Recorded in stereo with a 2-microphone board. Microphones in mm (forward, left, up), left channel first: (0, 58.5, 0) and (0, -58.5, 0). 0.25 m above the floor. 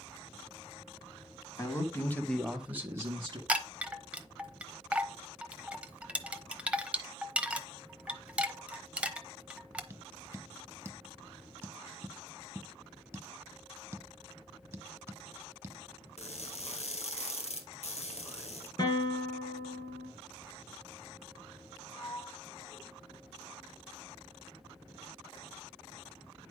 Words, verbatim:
I look into the offices and stores.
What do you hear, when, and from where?
1.6 s a man speaking: 30° left (ahead or behind), 1.4 m; by 3.4 s 35° right (ahead or behind), 1.4 m
3.5 s a chime: 10° right (ahead or behind), 0.8 m
9.9 s tapping: 20° right (ahead or behind), 0.6 m
16.2 s crushing: 65° left (ahead or behind), 2.5 m
18.8 s a guitar: 35° left (ahead or behind), 2 m
21.9 s a sliding door: 45° left (ahead or behind), 1.8 m